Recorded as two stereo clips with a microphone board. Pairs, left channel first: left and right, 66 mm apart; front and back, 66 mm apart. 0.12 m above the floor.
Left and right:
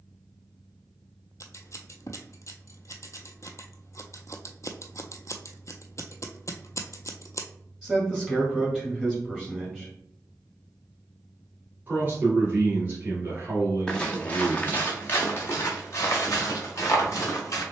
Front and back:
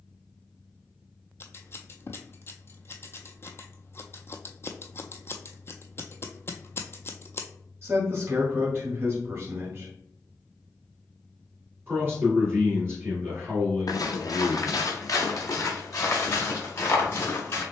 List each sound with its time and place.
1.4 s scissors: 50° left, 0.5 m
7.8 s a man speaking: 160° right, 1.8 m
11.9 s a man speaking: 140° right, 1.7 m
13.9 s footsteps: 10° left, 1.1 m; by 17.6 s 50° left, 3 m